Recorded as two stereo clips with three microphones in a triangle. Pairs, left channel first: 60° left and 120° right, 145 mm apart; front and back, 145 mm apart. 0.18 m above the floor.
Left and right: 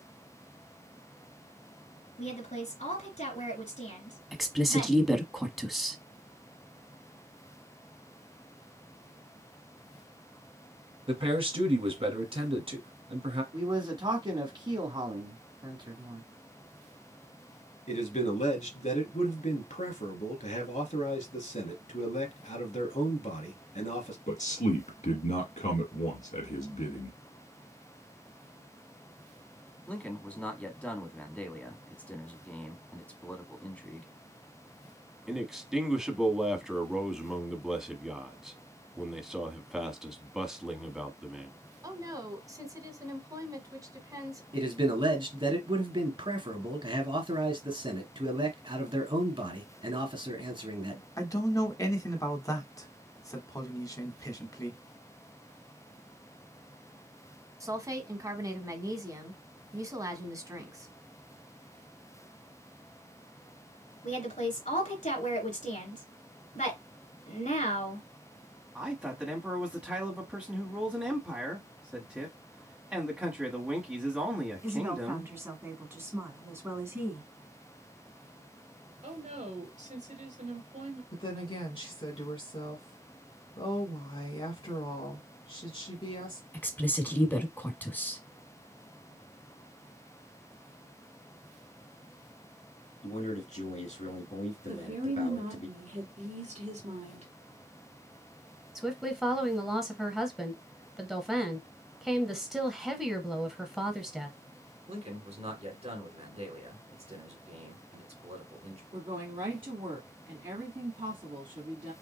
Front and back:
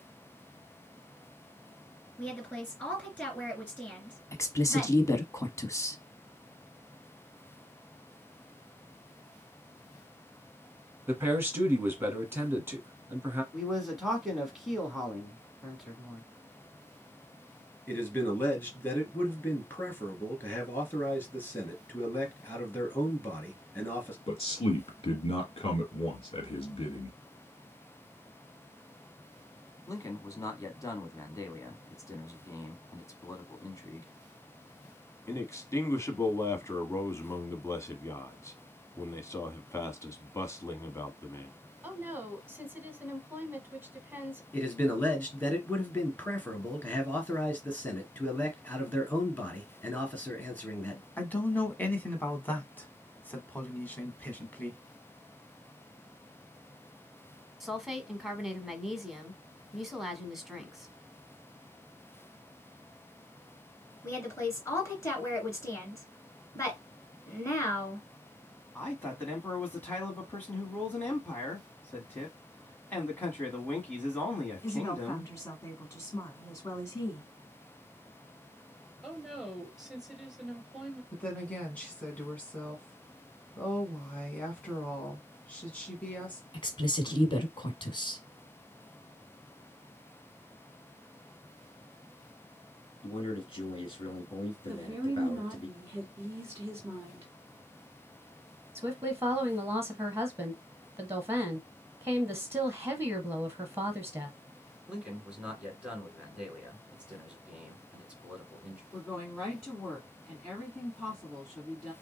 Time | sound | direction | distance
2.2 | a woman speaking | 75° left | 3 m
4.3 | a woman speaking | 30° right | 1.0 m
11.1 | a man speaking | 115° right | 1.6 m
13.5 | a man speaking | 95° right | 1.3 m
17.9 | a man speaking | 75° left | 2 m
24.3 | a man speaking | 45° left | 2.5 m
29.9 | a man speaking | 5° right | 1.2 m
35.3 | a man speaking | 35° right | 1.1 m
41.8 | a woman speaking | 125° right | 1.2 m
44.5 | a man speaking | 75° right | 2.0 m
51.2 | a man speaking | 60° left | 1.0 m
57.6 | a woman speaking | 95° right | 1.1 m
64.0 | a woman speaking | 65° left | 2.5 m
68.8 | a man speaking | 55° right | 1.2 m
74.6 | a woman speaking | 55° right | 1.9 m
79.0 | a woman speaking | 95° right | 2.5 m
81.1 | a woman speaking | 75° left | 1.3 m
86.5 | a woman speaking | 10° right | 1.5 m
93.0 | a man speaking | 45° left | 3 m
94.7 | a woman speaking | 115° right | 2.5 m
98.8 | a woman speaking | 150° left | 1.0 m
104.9 | a man speaking | 100° right | 2.5 m
108.9 | a woman speaking | 85° right | 1.4 m